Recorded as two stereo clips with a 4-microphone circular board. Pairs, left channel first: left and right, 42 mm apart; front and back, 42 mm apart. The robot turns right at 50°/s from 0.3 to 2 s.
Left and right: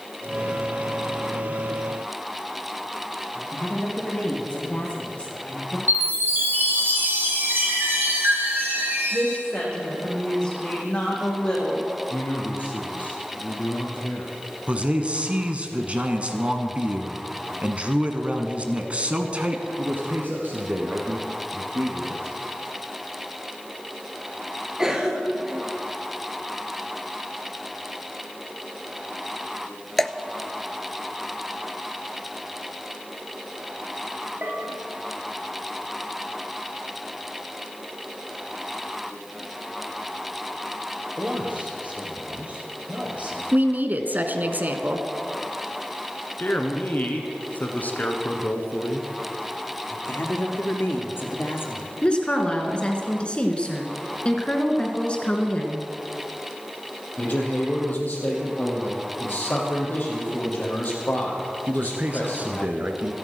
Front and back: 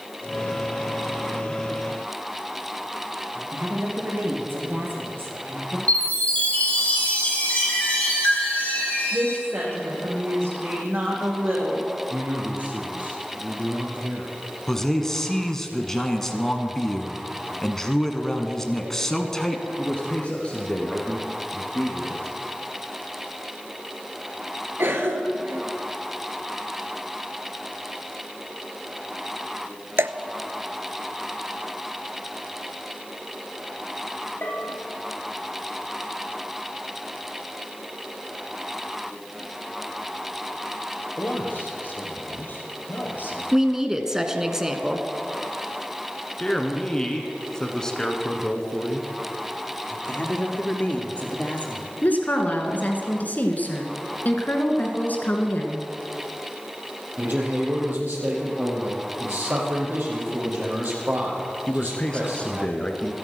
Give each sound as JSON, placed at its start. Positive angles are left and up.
{"t": 3.4, "sound": "a woman speaking", "azimuth_deg": 155, "distance_m": 4.0}
{"t": 5.9, "sound": "a chime", "azimuth_deg": -55, "distance_m": 5.0}
{"t": 9.1, "sound": "a woman speaking", "azimuth_deg": 160, "distance_m": 6.5}
{"t": 12.1, "sound": "a man speaking", "azimuth_deg": 135, "distance_m": 3.5}
{"t": 14.7, "sound": "a man speaking", "azimuth_deg": -70, "distance_m": 1.8}
{"t": 19.8, "sound": "a man speaking", "azimuth_deg": -60, "distance_m": 2.5}
{"t": 24.8, "sound": "a cough", "azimuth_deg": -165, "distance_m": 3.0}
{"t": 30.0, "sound": "dripping", "azimuth_deg": 170, "distance_m": 0.5}
{"t": 34.4, "sound": "a bell", "azimuth_deg": -50, "distance_m": 7.0}
{"t": 41.2, "sound": "a man speaking", "azimuth_deg": -35, "distance_m": 4.5}
{"t": 43.5, "sound": "a woman speaking", "azimuth_deg": -105, "distance_m": 1.5}
{"t": 46.4, "sound": "a man speaking", "azimuth_deg": 70, "distance_m": 2.0}
{"t": 49.9, "sound": "a woman speaking", "azimuth_deg": 55, "distance_m": 2.5}
{"t": 52.0, "sound": "a woman speaking", "azimuth_deg": 30, "distance_m": 2.5}
{"t": 57.2, "sound": "a man speaking", "azimuth_deg": 140, "distance_m": 5.5}
{"t": 61.7, "sound": "a man speaking", "azimuth_deg": -50, "distance_m": 2.0}